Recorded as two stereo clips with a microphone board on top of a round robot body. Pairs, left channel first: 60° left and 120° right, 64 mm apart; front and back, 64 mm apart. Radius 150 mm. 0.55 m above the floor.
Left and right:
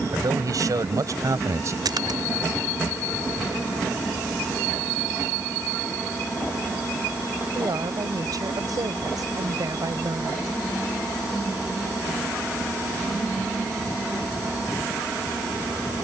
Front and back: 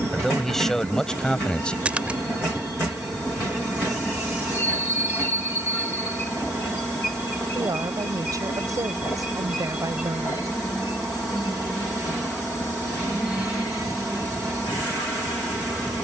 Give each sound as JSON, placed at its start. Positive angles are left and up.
{"t": 0.1, "sound": "a man speaking", "azimuth_deg": -85}
{"t": 1.9, "sound": "a splash", "azimuth_deg": -105}
{"t": 7.5, "sound": "a woman speaking", "azimuth_deg": -145}